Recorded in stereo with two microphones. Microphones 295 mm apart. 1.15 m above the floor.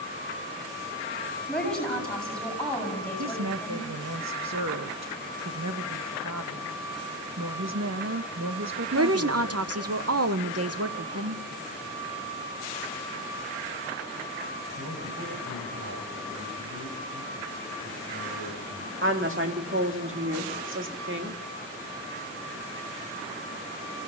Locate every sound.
1.5 s a woman speaking: 5° left (ahead or behind), 7.5 m
3.2 s a woman speaking: 70° right (ahead or behind), 0.9 m
8.9 s a woman speaking: 60° right (ahead or behind), 0.9 m
14.8 s a man speaking: 85° right, 8.5 m
19.0 s a woman speaking: 45° right (ahead or behind), 1.9 m